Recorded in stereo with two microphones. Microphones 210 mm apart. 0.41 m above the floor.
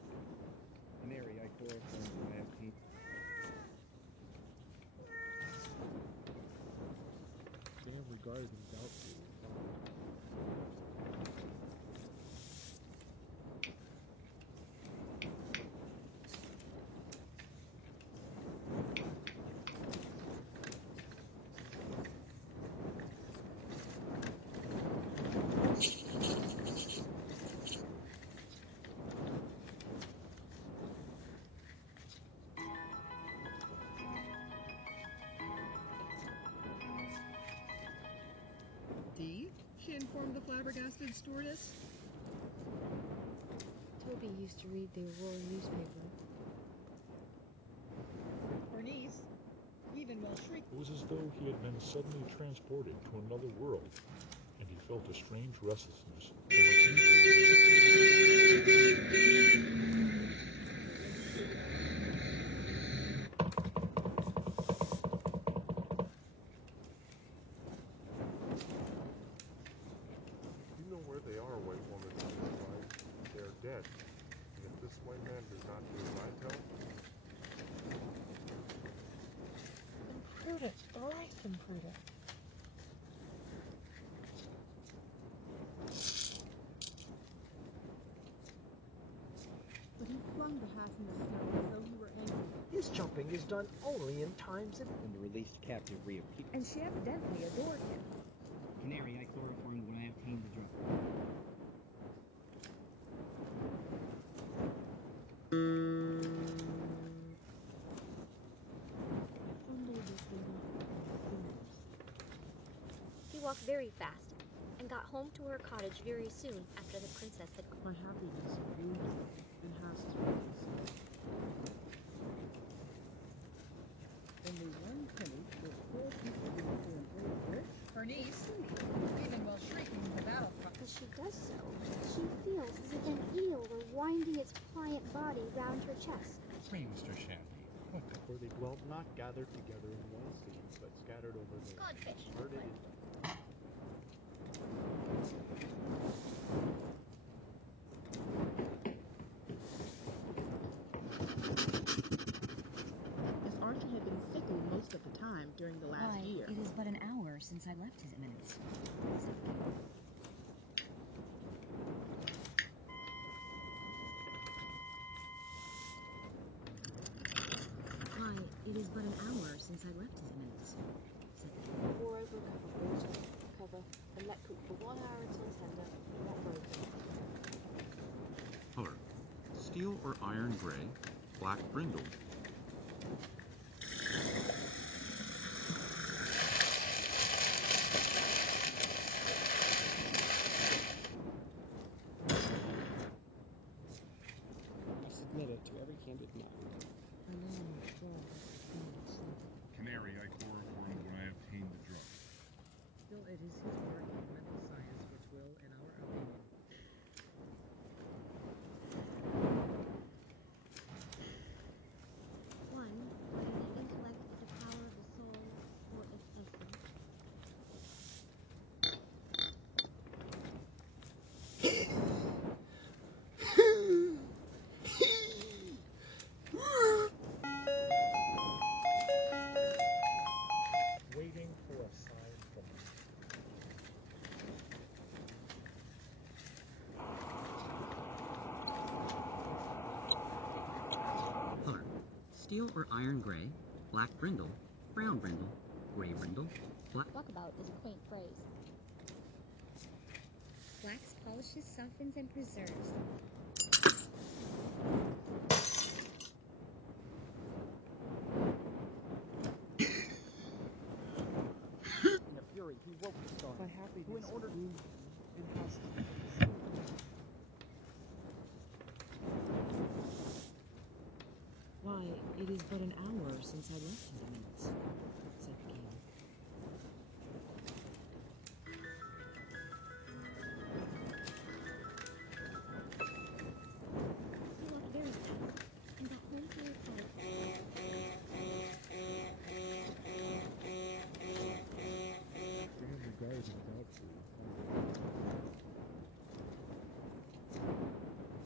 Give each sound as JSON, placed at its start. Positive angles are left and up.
{"t": 1.0, "sound": "a man speaking", "side_deg": 40}
{"t": 2.8, "sound": "a cat meowing", "side_deg": 50}
{"t": 7.8, "sound": "a man speaking", "side_deg": -30}
{"t": 13.6, "sound": "cutlery clinking", "side_deg": -60}
{"t": 25.8, "sound": "writing", "side_deg": -45}
{"t": 32.6, "sound": "a piano", "side_deg": 40}
{"t": 39.2, "sound": "a woman speaking", "side_deg": 40}
{"t": 44.0, "sound": "a woman speaking", "side_deg": -40}
{"t": 48.7, "sound": "a woman speaking", "side_deg": 55}
{"t": 50.7, "sound": "a man speaking", "side_deg": -30}
{"t": 56.5, "sound": "a car horn", "side_deg": -65}
{"t": 63.4, "sound": "knocking", "side_deg": -30}
{"t": 70.8, "sound": "a man speaking", "side_deg": -15}
{"t": 80.1, "sound": "a woman speaking", "side_deg": 25}
{"t": 85.9, "sound": "a dropped coin", "side_deg": 75}
{"t": 90.0, "sound": "a woman speaking", "side_deg": 65}
{"t": 92.7, "sound": "a man speaking", "side_deg": 0}
{"t": 95.0, "sound": "a man speaking", "side_deg": 10}
{"t": 96.5, "sound": "a woman speaking", "side_deg": 45}
{"t": 98.8, "sound": "a man speaking", "side_deg": 40}
{"t": 105.5, "sound": "a guitar", "side_deg": 70}
{"t": 109.5, "sound": "a woman speaking", "side_deg": 75}
{"t": 113.3, "sound": "a woman speaking", "side_deg": 0}
{"t": 117.8, "sound": "a woman speaking", "side_deg": 80}
{"t": 124.4, "sound": "a man speaking", "side_deg": 50}
{"t": 128.0, "sound": "a woman speaking", "side_deg": 65}
{"t": 130.8, "sound": "a woman speaking", "side_deg": -20}
{"t": 136.7, "sound": "a man speaking", "side_deg": -45}
{"t": 138.3, "sound": "a man speaking", "side_deg": 10}
{"t": 141.8, "sound": "a woman speaking", "side_deg": -60}
{"t": 143.2, "sound": "knocking", "side_deg": -5}
{"t": 148.6, "sound": "running footsteps", "side_deg": 40}
{"t": 151.0, "sound": "breathing", "side_deg": -85}
{"t": 153.4, "sound": "a woman speaking", "side_deg": 75}
{"t": 156.0, "sound": "a woman speaking", "side_deg": -45}
{"t": 160.8, "sound": "cutlery clinking", "side_deg": 50}
{"t": 162.9, "sound": "a trumpet", "side_deg": 10}
{"t": 166.6, "sound": "a dropped coin", "side_deg": 5}
{"t": 168.2, "sound": "a woman speaking", "side_deg": -65}
{"t": 172.0, "sound": "a woman speaking", "side_deg": -20}
{"t": 178.8, "sound": "a man speaking", "side_deg": 0}
{"t": 183.8, "sound": "a running tap", "side_deg": 80}
{"t": 186.3, "sound": "crumpling", "side_deg": 45}
{"t": 192.3, "sound": "a gunshot", "side_deg": 75}
{"t": 195.0, "sound": "a man speaking", "side_deg": 40}
{"t": 197.3, "sound": "a woman speaking", "side_deg": 55}
{"t": 199.7, "sound": "a man speaking", "side_deg": -60}
{"t": 203.1, "sound": "a man speaking", "side_deg": -55}
{"t": 206.7, "sound": "breathing", "side_deg": -50}
{"t": 212.7, "sound": "a woman speaking", "side_deg": 80}
{"t": 218.8, "sound": "breaking glass", "side_deg": 60}
{"t": 221.6, "sound": "a gasp", "side_deg": -20}
{"t": 227.4, "sound": "a ringtone", "side_deg": 10}
{"t": 231.1, "sound": "a man speaking", "side_deg": 45}
{"t": 237.0, "sound": "a doorbell", "side_deg": 10}
{"t": 241.7, "sound": "a man speaking", "side_deg": 75}
{"t": 247.1, "sound": "a woman speaking", "side_deg": 25}
{"t": 250.8, "sound": "a woman speaking", "side_deg": 45}
{"t": 253.6, "sound": "breaking glass", "side_deg": -85}
{"t": 255.5, "sound": "breaking glass", "side_deg": 30}
{"t": 259.8, "sound": "a gasp", "side_deg": -80}
{"t": 262.3, "sound": "a man speaking", "side_deg": 10}
{"t": 263.6, "sound": "a woman speaking", "side_deg": -15}
{"t": 265.6, "sound": "a drawer", "side_deg": -75}
{"t": 271.8, "sound": "a woman speaking", "side_deg": -30}
{"t": 278.7, "sound": "a piano", "side_deg": 70}
{"t": 283.0, "sound": "a piano", "side_deg": 45}
{"t": 284.6, "sound": "a woman speaking", "side_deg": -80}
{"t": 287.2, "sound": "an alarm", "side_deg": 55}
{"t": 292.8, "sound": "a man speaking", "side_deg": 75}